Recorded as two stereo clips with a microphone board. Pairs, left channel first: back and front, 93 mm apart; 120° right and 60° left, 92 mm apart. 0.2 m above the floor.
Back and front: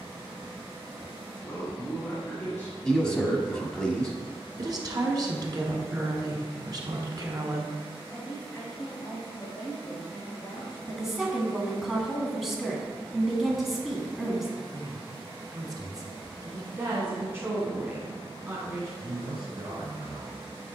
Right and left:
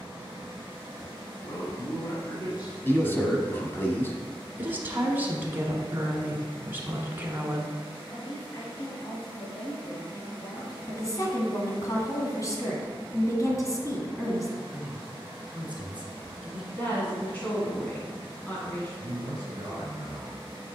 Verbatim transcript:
Deal, sir, if you please. It is tiresome to get up early, responded Carolyn. But the second woman caught hold of her skirt and began to speak earnestly. That is a patrol boy, Aunt Rachel.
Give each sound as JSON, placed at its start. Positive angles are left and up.
{"t": 1.4, "sound": "a man speaking", "azimuth_deg": -115, "distance_m": 2.0}
{"t": 2.8, "sound": "a man speaking", "azimuth_deg": -105, "distance_m": 1.1}
{"t": 4.6, "sound": "a woman speaking", "azimuth_deg": 5, "distance_m": 1.3}
{"t": 8.1, "sound": "a woman speaking", "azimuth_deg": -120, "distance_m": 3.0}
{"t": 10.9, "sound": "a woman speaking", "azimuth_deg": -85, "distance_m": 1.6}
{"t": 14.7, "sound": "a woman speaking", "azimuth_deg": -10, "distance_m": 1.4}
{"t": 16.7, "sound": "a woman speaking", "azimuth_deg": -50, "distance_m": 2.0}
{"t": 19.0, "sound": "a man speaking", "azimuth_deg": 20, "distance_m": 1.9}